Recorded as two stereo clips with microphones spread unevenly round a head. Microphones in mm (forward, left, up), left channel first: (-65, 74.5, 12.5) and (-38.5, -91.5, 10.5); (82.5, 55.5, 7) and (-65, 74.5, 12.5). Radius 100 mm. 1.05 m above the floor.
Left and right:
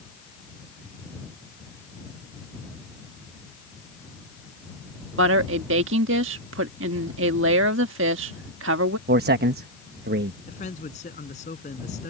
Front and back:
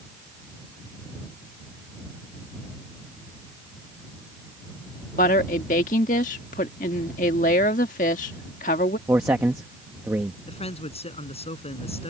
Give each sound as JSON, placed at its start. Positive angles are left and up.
{"t": 5.2, "sound": "a woman speaking", "azimuth_deg": -60}
{"t": 9.1, "sound": "a man speaking", "azimuth_deg": -110}
{"t": 10.5, "sound": "a man speaking", "azimuth_deg": 40}